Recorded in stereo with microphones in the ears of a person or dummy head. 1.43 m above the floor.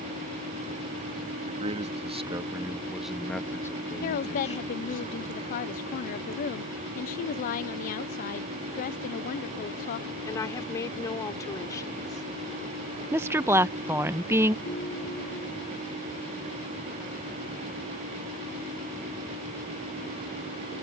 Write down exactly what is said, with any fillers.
Greatest discovery was in methods of Carol's bed had been moved into the farthest corner of the room, and she was lying on the outside, dressed in a wonderful soft... And I have made no alterations. Mister Blackthorne, being...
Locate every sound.
1.5 s a man speaking: 40° right (ahead or behind); by 5.0 s 40° left (ahead or behind)
4.0 s a woman speaking: 40° left (ahead or behind)
10.2 s a woman speaking: 15° left (ahead or behind)
13.1 s a woman speaking: 10° right (ahead or behind)
14.7 s a ringtone: 25° left (ahead or behind)